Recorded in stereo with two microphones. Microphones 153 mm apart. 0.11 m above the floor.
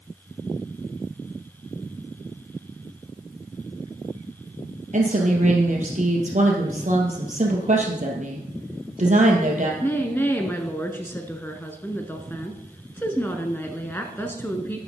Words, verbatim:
Instantly reining their steeds, one of them slung some simple questions at me, designed, no doubt. Nay, nay, my lord, she said to her husband, the Dauphin, 'tis not a knightly act thus to impede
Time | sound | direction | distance
4.9 | a woman speaking | 55° right (ahead or behind) | 2.5 m
9.8 | a woman speaking | 15° left (ahead or behind) | 1.2 m